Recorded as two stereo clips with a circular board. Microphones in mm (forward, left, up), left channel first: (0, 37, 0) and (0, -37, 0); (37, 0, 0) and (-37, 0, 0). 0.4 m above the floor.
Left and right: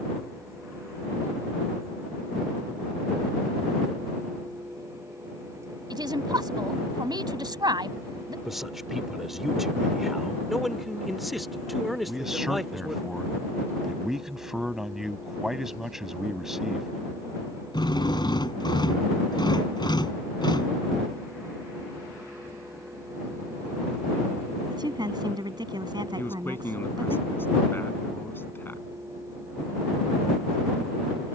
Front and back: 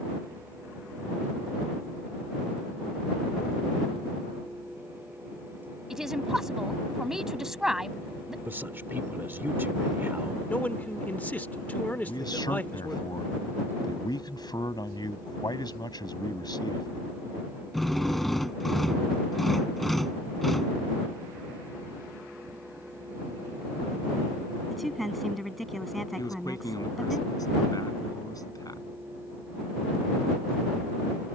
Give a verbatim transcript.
It is impossible for me to describe... For such people as you two, anyhow, no one can insist too earnestly we that life is worth... that we conferred on you quite as much as we received. Two pence seemed a ridiculous anticlimax. He was quaking in the presence of the bad, he was attacked.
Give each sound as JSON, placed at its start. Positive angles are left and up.
{"t": 5.9, "sound": "a woman speaking", "azimuth_deg": -95}
{"t": 8.4, "sound": "a man speaking", "azimuth_deg": -175}
{"t": 10.5, "sound": "a man speaking", "azimuth_deg": -5}
{"t": 12.1, "sound": "a man speaking", "azimuth_deg": -5}
{"t": 17.7, "sound": "a drill", "azimuth_deg": 90}
{"t": 24.7, "sound": "a woman speaking", "azimuth_deg": -90}
{"t": 26.2, "sound": "a man speaking", "azimuth_deg": 30}